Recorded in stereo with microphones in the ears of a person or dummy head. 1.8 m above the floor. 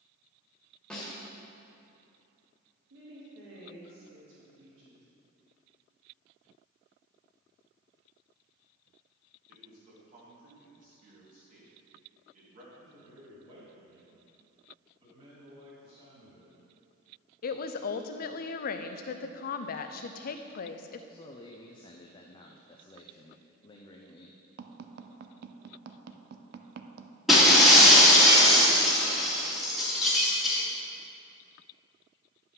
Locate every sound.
0.9 s a snare drum: 5° left (ahead or behind), 1.8 m
2.9 s a woman speaking: 85° right, 3.5 m
9.5 s a man speaking: 40° right (ahead or behind), 2.5 m
12.7 s a man speaking: 30° right (ahead or behind), 3.5 m
17.4 s a woman speaking: 55° left (ahead or behind), 0.5 m
21.1 s a man speaking: 30° left (ahead or behind), 0.6 m
24.6 s tapping: 70° right (ahead or behind), 0.6 m
27.3 s breaking glass: 5° right (ahead or behind), 2.5 m